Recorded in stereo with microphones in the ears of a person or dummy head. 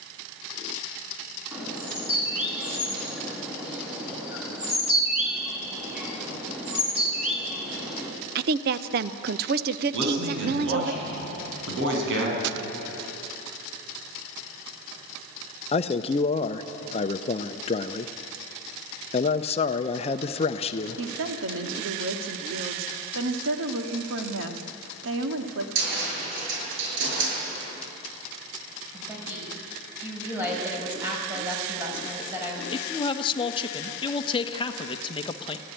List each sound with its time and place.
1.5 s a bird: 5° right (ahead or behind), 6 m
8.3 s a woman speaking: 55° right (ahead or behind), 0.7 m
9.9 s a man speaking: 70° right (ahead or behind), 8.5 m
12.4 s a gunshot: 65° right (ahead or behind), 0.6 m
15.7 s a man speaking: 25° left (ahead or behind), 0.6 m
21.0 s a woman speaking: 80° right, 1.8 m
25.8 s a cupboard door: 70° right (ahead or behind), 8.5 m
28.9 s a woman speaking: 10° right (ahead or behind), 6.5 m
32.7 s a man speaking: 25° left (ahead or behind), 1.1 m